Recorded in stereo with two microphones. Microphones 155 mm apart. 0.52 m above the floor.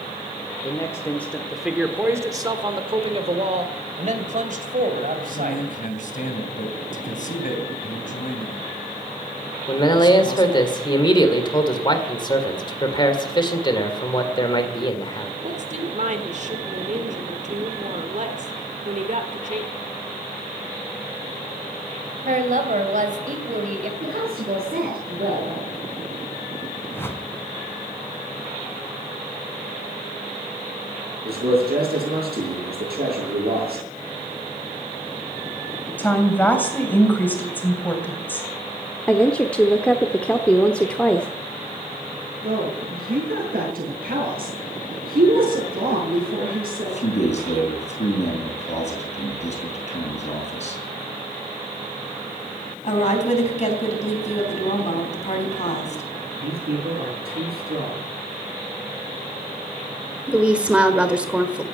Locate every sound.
0.6 s a man speaking: 25° left (ahead or behind), 1.3 m; by 5.6 s 65° right (ahead or behind), 3 m
5.3 s a man speaking: 55° left (ahead or behind), 3 m
9.7 s a man speaking: 30° left (ahead or behind), 2 m
15.4 s a woman speaking: 50° right (ahead or behind), 1.9 m
22.2 s a woman speaking: 55° right (ahead or behind), 2.5 m
24.0 s a woman speaking: 75° right (ahead or behind), 5.5 m
26.9 s a whoosh: 15° left (ahead or behind), 1.6 m
31.2 s a man speaking: 85° right, 8 m
36.0 s a woman speaking: 10° left (ahead or behind), 3 m
39.1 s a woman speaking: 10° left (ahead or behind), 0.9 m
42.4 s a woman speaking: 70° right (ahead or behind), 7.5 m
46.9 s a man speaking: 45° left (ahead or behind), 5 m
52.8 s a woman speaking: 50° left (ahead or behind), 4 m
56.4 s a man speaking: 80° right, 7.5 m
60.3 s a woman speaking: 5° right (ahead or behind), 1.4 m